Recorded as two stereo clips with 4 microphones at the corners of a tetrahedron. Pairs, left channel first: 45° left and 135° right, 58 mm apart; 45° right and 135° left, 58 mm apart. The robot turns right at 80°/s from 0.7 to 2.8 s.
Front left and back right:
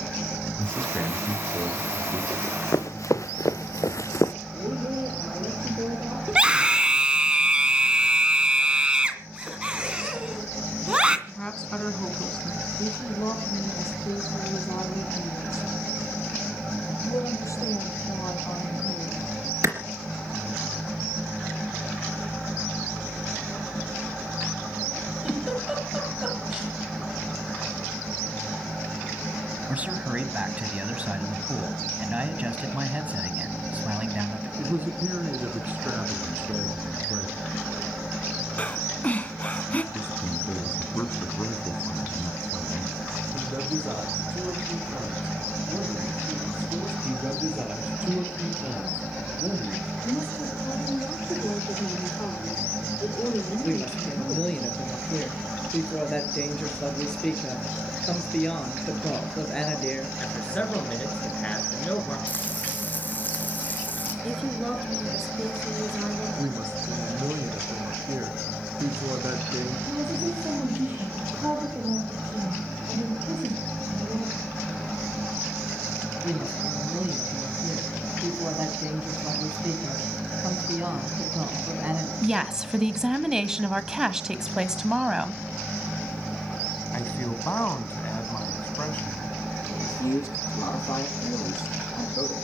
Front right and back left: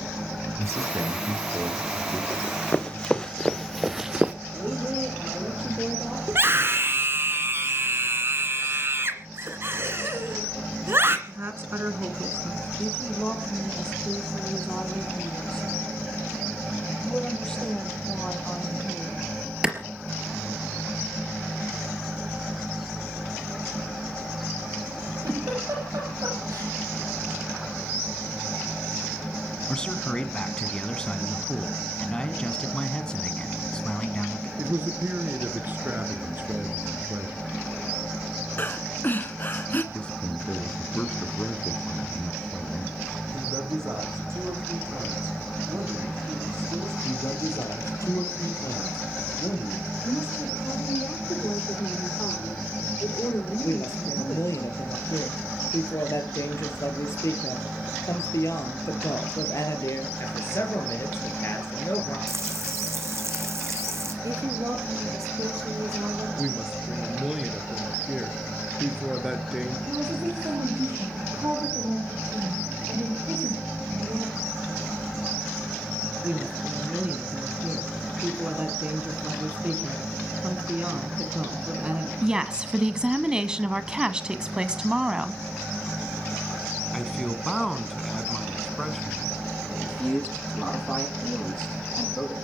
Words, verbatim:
Perhaps utter hopelessness. You should walk me as peacefully as I refused. You will understand why I am here. Mercer hurried back to the other side of the pool, and I adjusted my headset again, smiling down at the It was a period of extravagance rather than pleasure. This came there was a burst of rifle fire in that fire. He rubbed his eyes two or three times, wondering if he was still he rubbed his eyes two or three times, wondering you must have called me afterwards at any time. In order we must have a million of them up here, before that danger flood we speak of comes beyond the Gulf of Anadyr. After several minutes had passed and no problem. If you love me as fiercely as I love you, we must have a million of them up here, before that danger. There was a big someone called at the wrong time, and in prison. We must have a million of them up here, before that danger flood we speak of comes beyond the Gulf of Anadyr. Yes, for the examination of our cache takes place tomorrow. I feel bound to add my expression. Confused, modified feelings, and voted.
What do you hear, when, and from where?
0.6 s a man speaking: 110° left, 3.5 m; by 2.2 s 130° right, 3.5 m
2.3 s running footsteps: 20° right, 1.6 m; by 4.3 s 65° left, 0.7 m
4.5 s a woman speaking: 145° right, 4 m
6.3 s a scream: 160° left, 2 m
11.3 s a woman speaking: 115° left, 1.6 m
12.8 s a woman speaking: 30° left, 6.5 m
19.6 s a clap: 150° right, 3 m
25.2 s a giggle: 150° left, 8.5 m
29.7 s a man speaking: 105° right, 1.7 m
34.6 s a man speaking: 175° left, 3 m
38.6 s breathing: 10° right, 1.5 m
39.9 s a man speaking: 20° left, 2 m
43.3 s a man speaking: 170° left, 8.5 m
47.0 s a man speaking: 65° right, 4 m
50.0 s a woman speaking: 15° right, 7 m
53.6 s a woman speaking: 30° right, 3 m
60.2 s a man speaking: 20° right, 3.5 m
62.3 s frying: 100° left, 1.7 m
64.2 s a woman speaking: 135° left, 3 m
66.4 s a woman speaking: 145° right, 1.9 m
69.9 s a woman speaking: 170° left, 7.5 m
76.2 s a woman speaking: straight behind, 2.0 m
82.2 s a woman speaking: 170° left, 1.0 m
86.9 s a man speaking: 45° left, 1.6 m
89.7 s a man speaking: 25° left, 6.5 m